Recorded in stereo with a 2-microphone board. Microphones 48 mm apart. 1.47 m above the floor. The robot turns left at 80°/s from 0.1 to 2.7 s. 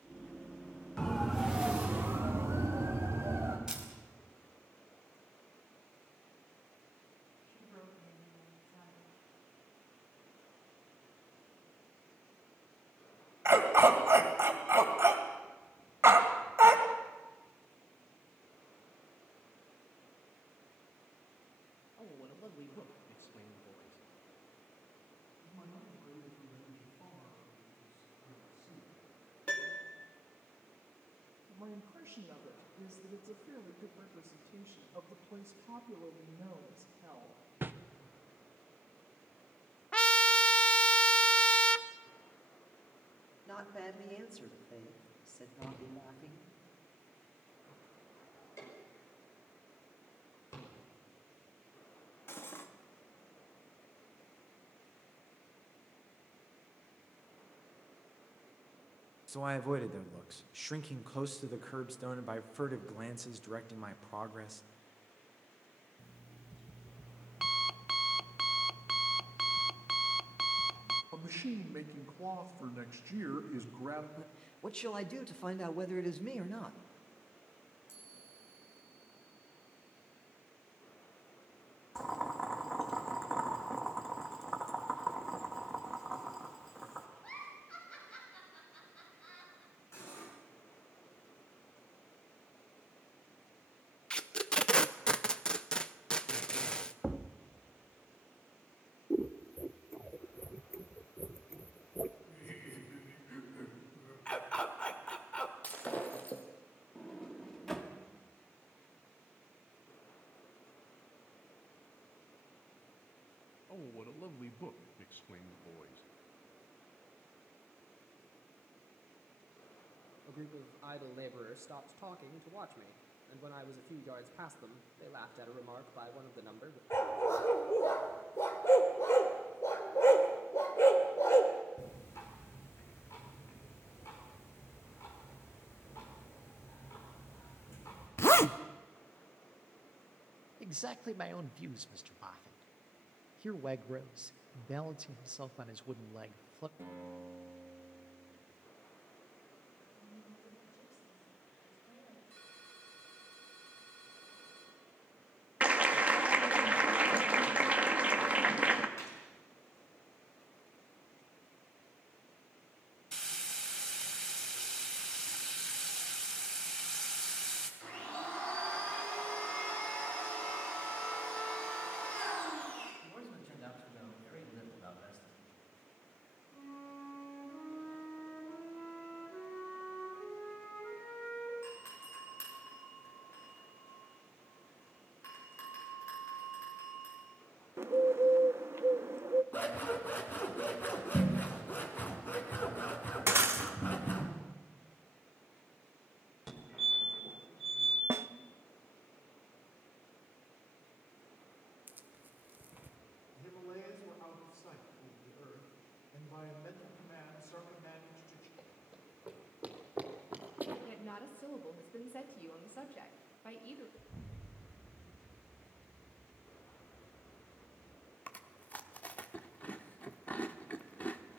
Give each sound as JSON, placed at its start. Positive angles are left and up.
{"t": 1.0, "sound": "a siren", "side_deg": 15, "distance_m": 2.5}
{"t": 3.7, "sound": "a camera shutter", "side_deg": -15, "distance_m": 4.5}
{"t": 7.4, "sound": "a woman speaking", "side_deg": 65, "distance_m": 9.0}
{"t": 13.4, "sound": "a dog barking", "side_deg": -65, "distance_m": 2.5}
{"t": 22.0, "sound": "a man speaking", "side_deg": 60, "distance_m": 2.0}
{"t": 25.4, "sound": "a man speaking", "side_deg": 80, "distance_m": 10.0}
{"t": 29.5, "sound": "a piano", "side_deg": 30, "distance_m": 3.5}
{"t": 31.5, "sound": "a woman speaking", "side_deg": -70, "distance_m": 2.0}
{"t": 37.6, "sound": "a whoosh", "side_deg": -50, "distance_m": 0.8}
{"t": 39.9, "sound": "a trumpet", "side_deg": 25, "distance_m": 0.7}
{"t": 43.5, "sound": "a woman speaking", "side_deg": 15, "distance_m": 3.0}
{"t": 45.6, "sound": "a rattle", "side_deg": 80, "distance_m": 5.5}
{"t": 52.3, "sound": "cutlery clinking", "side_deg": 60, "distance_m": 1.4}
{"t": 59.3, "sound": "a man speaking", "side_deg": 0, "distance_m": 1.2}
{"t": 66.0, "sound": "an alarm clock", "side_deg": -5, "distance_m": 0.6}
{"t": 71.1, "sound": "a man speaking", "side_deg": -80, "distance_m": 1.9}
{"t": 74.2, "sound": "a man speaking", "side_deg": 20, "distance_m": 1.5}
{"t": 77.9, "sound": "a chime", "side_deg": 60, "distance_m": 6.0}
{"t": 82.0, "sound": "boiling", "side_deg": 5, "distance_m": 2.5}
{"t": 87.2, "sound": "a giggle", "side_deg": 25, "distance_m": 6.5}
{"t": 89.9, "sound": "cutlery clinking", "side_deg": 70, "distance_m": 9.0}
{"t": 94.1, "sound": "tape being pulled", "side_deg": 20, "distance_m": 0.7}
{"t": 97.0, "sound": "a thud", "side_deg": -10, "distance_m": 0.9}
{"t": 99.1, "sound": "scissors", "side_deg": 5, "distance_m": 0.7}
{"t": 102.3, "sound": "laughter", "side_deg": 50, "distance_m": 6.5}
{"t": 104.2, "sound": "a dog barking", "side_deg": 25, "distance_m": 1.8}
{"t": 105.6, "sound": "breaking glass", "side_deg": 35, "distance_m": 3.0}
{"t": 107.0, "sound": "a sliding door", "side_deg": 10, "distance_m": 2.0}
{"t": 113.7, "sound": "a man speaking", "side_deg": 45, "distance_m": 1.1}
{"t": 120.3, "sound": "a man speaking", "side_deg": -85, "distance_m": 1.0}
{"t": 126.9, "sound": "a dog barking", "side_deg": 70, "distance_m": 2.5}
{"t": 131.8, "sound": "ticking", "side_deg": 75, "distance_m": 5.5}
{"t": 138.2, "sound": "a zipper", "side_deg": 60, "distance_m": 0.6}
{"t": 140.6, "sound": "a man speaking", "side_deg": -20, "distance_m": 0.6}
{"t": 146.8, "sound": "a guitar", "side_deg": -55, "distance_m": 7.0}
{"t": 149.8, "sound": "a woman speaking", "side_deg": 85, "distance_m": 6.5}
{"t": 152.3, "sound": "a ringtone", "side_deg": 45, "distance_m": 7.0}
{"t": 155.6, "sound": "a clap", "side_deg": -30, "distance_m": 1.7}
{"t": 159.0, "sound": "a gunshot", "side_deg": 80, "distance_m": 5.5}
{"t": 163.1, "sound": "frying", "side_deg": 15, "distance_m": 3.0}
{"t": 167.8, "sound": "a blender", "side_deg": 25, "distance_m": 8.0}
{"t": 173.0, "sound": "a man speaking", "side_deg": 25, "distance_m": 7.0}
{"t": 176.5, "sound": "a flute", "side_deg": 20, "distance_m": 8.0}
{"t": 181.6, "sound": "a doorbell", "side_deg": 75, "distance_m": 8.0}
{"t": 187.8, "sound": "a bird", "side_deg": -65, "distance_m": 0.8}
{"t": 189.5, "sound": "scissors", "side_deg": 45, "distance_m": 3.0}
{"t": 193.3, "sound": "breaking glass", "side_deg": -65, "distance_m": 2.0}
{"t": 196.5, "sound": "a fire alarm", "side_deg": 0, "distance_m": 3.5}
{"t": 198.1, "sound": "a snare drum", "side_deg": -70, "distance_m": 0.7}
{"t": 201.9, "sound": "tearing paper", "side_deg": -40, "distance_m": 1.0}
{"t": 203.3, "sound": "a man speaking", "side_deg": 90, "distance_m": 5.5}
{"t": 208.6, "sound": "running footsteps", "side_deg": -20, "distance_m": 3.0}
{"t": 210.8, "sound": "a woman speaking", "side_deg": 35, "distance_m": 2.5}
{"t": 214.0, "sound": "an explosion", "side_deg": 35, "distance_m": 4.0}
{"t": 218.3, "sound": "chewing", "side_deg": 35, "distance_m": 1.2}